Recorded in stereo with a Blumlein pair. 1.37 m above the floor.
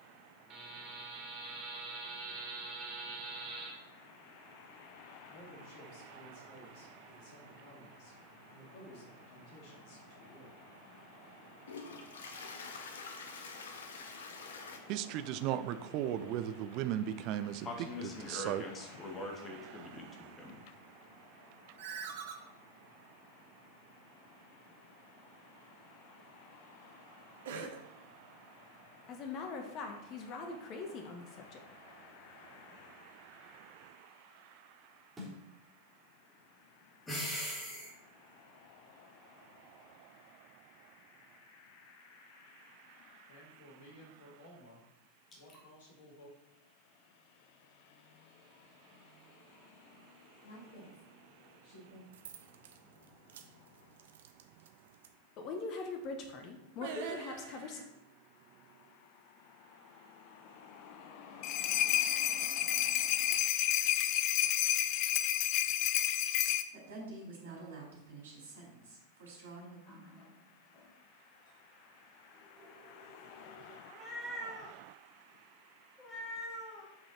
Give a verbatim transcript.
Other ships carried slaves from seven colonies and opposed the plantations to war. History does not record whether the women became as addicted to soap. Were largely attributed to him. As a matter of fact, he's rather crazy on the subject. And for Megan or Alma, what possible hope? Like this, she thinks. But when you have your bridge party, more than perhaps cover some. But Dundee was not allowed to finish his sentence for strong and alcohol.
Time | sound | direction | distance
0.5 | a buzzer | 30° right | 2.5 m
5.3 | a man speaking | 45° left | 2.5 m
11.7 | a toilet flushing | 65° left | 0.9 m
14.9 | a man speaking | 40° right | 0.6 m
17.6 | a man speaking | 20° left | 1.9 m
21.8 | a ringtone | 55° right | 1.1 m
27.4 | a cough | 60° right | 1.5 m
29.1 | a woman speaking | 35° left | 1.3 m
35.2 | a snare drum | 10° right | 3.5 m
37.1 | breathing | 15° left | 3.5 m
43.3 | a man speaking | 50° left | 3.5 m
45.3 | dripping | 20° left | 2 m
50.4 | a woman speaking | 60° left | 2.5 m
52.1 | keys jangling | 60° right | 0.7 m
55.4 | a woman speaking | 35° left | 1.2 m
56.8 | singing | 50° right | 1.1 m
61.4 | a bell | 40° left | 0.5 m
66.7 | a woman speaking | 60° right | 4 m
69.9 | a running tap | 40° left | 3.5 m
73.8 | a cat meowing | 10° left | 3 m